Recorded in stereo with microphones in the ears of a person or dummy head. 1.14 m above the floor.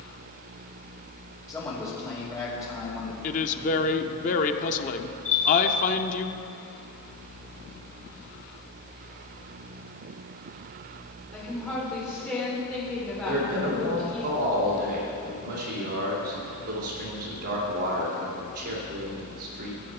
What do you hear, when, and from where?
1.5 s a man speaking: 20° left (ahead or behind), 2.5 m
3.2 s a woman speaking: 35° left (ahead or behind), 0.7 m
5.2 s a bell: 10° left (ahead or behind), 2.5 m
11.3 s a woman speaking: 10° left (ahead or behind), 4.5 m
13.2 s a man speaking: 55° right (ahead or behind), 2.5 m